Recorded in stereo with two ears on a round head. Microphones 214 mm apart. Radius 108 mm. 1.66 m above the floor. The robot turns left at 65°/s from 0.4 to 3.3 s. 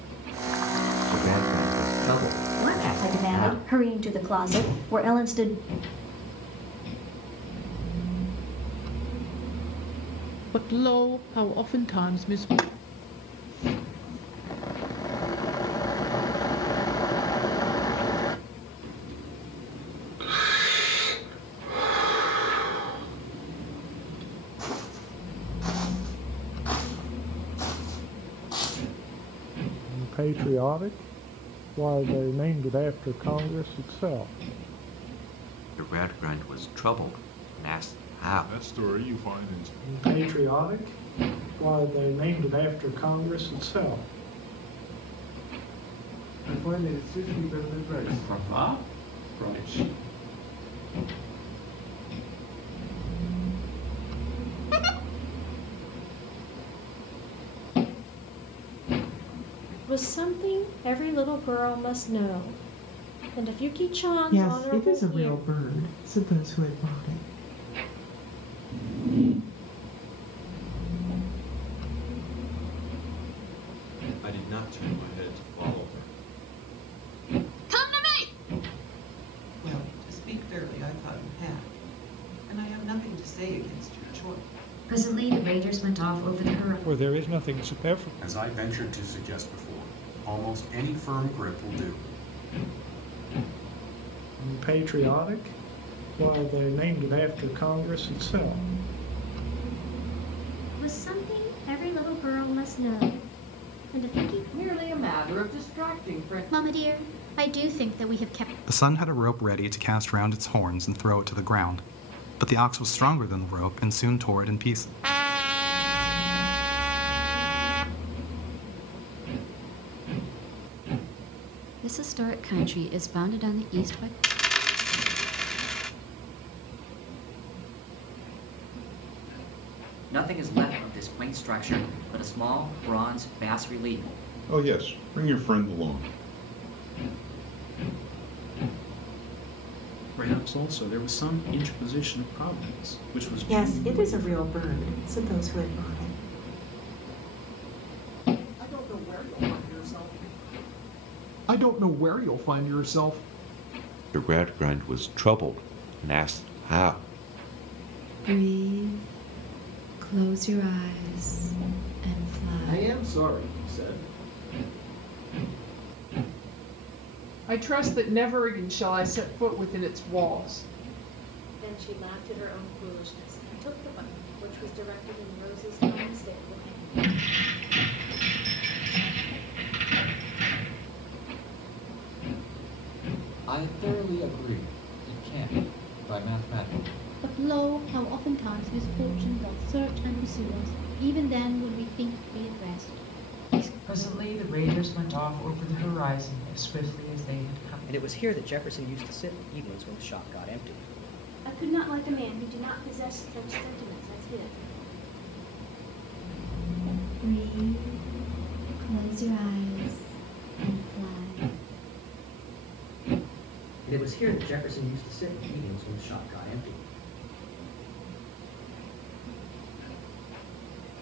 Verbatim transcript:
I demanded, hurrying to the closet, where Ellen stood. But lo, how oftentimes Miss... Patriotic? Why, they named it after Congress itself. The Reverend was troubled and asked how. That story you find in... Patriotic? Why, they named it after Congress itself. I find that it's usually better than Rex. Proper? Right. Was something every little girl must know. And if Yuki-chan's yes, honorable it is a real bird, said those who had bought it. I did not turn my head to follow her. Come to me! Well, to speak fairly, I thought you had. And I have nothing to say against your choice. Presently, the raiders went off over the horizon. For there is nothing superfluous. As I ventured to suggest before, almost any firm grip will do. Patriotic? Why, they named it after Congress itself. Was something every little girl must know. And if Yuki... Merely a matter of distracting friend. Mama dear, I do think that we have kept... The son had a rope ready to cast round its horns and throw it to the ground. But the ox was stronger than the rope and soon tore it in pieces. This historic country is bounded on the east by... Nothing is left of this quaint structure but a small bronze bas-relief. Oh yes, bring your friend along. Perhaps also there was some interposition of Providence, which was... Yes, it is a real bird, said those who had brought it. I don't know where you'll find yourself. I don't know where you'll find yourself. The Reverend was troubled and asked how. Breathe, close your eyes, and fly. I am sorry, he said. I trust that never again shall I set foot within its walls. Then she laughed at her own foolishness and took the button, which was directed in Rose's unmistakable hand. I thoroughly agree. It can, by mathematics. But lo, how oftentimes misfortune doth search and pursue us, even then when we think to be at rest. Presently the raiders went off over the horizon as swiftly as they had come. And it was here that Jefferson used to sit in the evenings when the shop got empty. I could not like a man who did not possess such sentiments as his. Breathe, close your eyes, and fly. And it was here that Jefferson used to sit in the evenings when the shop got empty.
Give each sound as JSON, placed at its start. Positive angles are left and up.
{"t": 1.1, "sound": "a man speaking", "side_deg": -65, "distance_m": 3.0}
{"t": 2.6, "sound": "a woman speaking", "azimuth_deg": -130, "distance_m": 4.5}
{"t": 4.5, "sound": "a gunshot", "side_deg": 30, "distance_m": 6.5}
{"t": 10.5, "sound": "a woman speaking", "side_deg": 45, "distance_m": 1.0}
{"t": 12.6, "sound": "boiling", "side_deg": 15, "distance_m": 1.1}
{"t": 18.8, "sound": "breathing", "side_deg": -50, "distance_m": 4.5}
{"t": 24.6, "sound": "footsteps", "side_deg": 0, "distance_m": 5.0}
{"t": 29.9, "sound": "a man speaking", "side_deg": -10, "distance_m": 0.5}
{"t": 35.8, "sound": "a man speaking", "side_deg": 75, "distance_m": 1.5}
{"t": 38.5, "sound": "a man speaking", "side_deg": -75, "distance_m": 2.0}
{"t": 39.8, "sound": "a man speaking", "side_deg": -55, "distance_m": 5.5}
{"t": 46.5, "sound": "a man speaking", "side_deg": 10, "distance_m": 5.0}
{"t": 48.1, "sound": "a man speaking", "side_deg": -55, "distance_m": 3.5}
{"t": 54.7, "sound": "a giggle", "side_deg": 60, "distance_m": 1.5}
{"t": 59.9, "sound": "a woman speaking", "side_deg": 20, "distance_m": 2.0}
{"t": 64.3, "sound": "a woman speaking", "side_deg": 55, "distance_m": 1.7}
{"t": 68.7, "sound": "a whoosh", "side_deg": -25, "distance_m": 0.7}
{"t": 74.2, "sound": "a man speaking", "side_deg": 50, "distance_m": 4.5}
{"t": 77.7, "sound": "a woman speaking", "side_deg": -60, "distance_m": 1.4}
{"t": 79.6, "sound": "a woman speaking", "side_deg": -55, "distance_m": 6.5}
{"t": 84.9, "sound": "a woman speaking", "side_deg": -55, "distance_m": 7.0}
{"t": 86.8, "sound": "a man speaking", "side_deg": -25, "distance_m": 0.9}
{"t": 88.2, "sound": "a man speaking", "side_deg": -15, "distance_m": 5.0}
{"t": 94.4, "sound": "a man speaking", "side_deg": -45, "distance_m": 2.0}
{"t": 100.8, "sound": "a woman speaking", "side_deg": 55, "distance_m": 1.9}
{"t": 104.5, "sound": "a woman speaking", "side_deg": -30, "distance_m": 3.0}
{"t": 106.5, "sound": "a woman speaking", "side_deg": -50, "distance_m": 1.9}
{"t": 108.7, "sound": "a man speaking", "side_deg": 75, "distance_m": 0.7}
{"t": 115.0, "sound": "a trumpet", "side_deg": -5, "distance_m": 1.1}
{"t": 121.8, "sound": "a woman speaking", "side_deg": -55, "distance_m": 1.2}
{"t": 124.2, "sound": "a dropped coin", "side_deg": 0, "distance_m": 1.3}
{"t": 130.1, "sound": "a man speaking", "side_deg": -45, "distance_m": 3.5}
{"t": 134.5, "sound": "a man speaking", "side_deg": -25, "distance_m": 2.5}
{"t": 140.2, "sound": "a man speaking", "side_deg": 50, "distance_m": 2.5}
{"t": 143.5, "sound": "a woman speaking", "side_deg": 0, "distance_m": 5.0}
{"t": 148.6, "sound": "a woman speaking", "side_deg": 15, "distance_m": 5.0}
{"t": 151.5, "sound": "a woman speaking", "side_deg": -70, "distance_m": 1.1}
{"t": 154.1, "sound": "a man speaking", "side_deg": -25, "distance_m": 0.9}
{"t": 158.2, "sound": "a woman speaking", "side_deg": -45, "distance_m": 3.0}
{"t": 162.7, "sound": "a man speaking", "side_deg": -50, "distance_m": 4.5}
{"t": 167.5, "sound": "a woman speaking", "side_deg": -15, "distance_m": 3.0}
{"t": 171.6, "sound": "a woman speaking", "side_deg": -20, "distance_m": 6.5}
{"t": 177.0, "sound": "keys jangling", "side_deg": -30, "distance_m": 1.7}
{"t": 183.5, "sound": "a man speaking", "side_deg": 20, "distance_m": 4.0}
{"t": 187.2, "sound": "a woman speaking", "side_deg": -30, "distance_m": 3.0}
{"t": 193.9, "sound": "a woman speaking", "side_deg": 20, "distance_m": 7.5}
{"t": 197.9, "sound": "a man speaking", "side_deg": 35, "distance_m": 2.0}
{"t": 201.4, "sound": "a woman speaking", "side_deg": -20, "distance_m": 5.0}
{"t": 207.2, "sound": "a woman speaking", "side_deg": -5, "distance_m": 4.0}
{"t": 213.8, "sound": "a man speaking", "side_deg": 55, "distance_m": 4.5}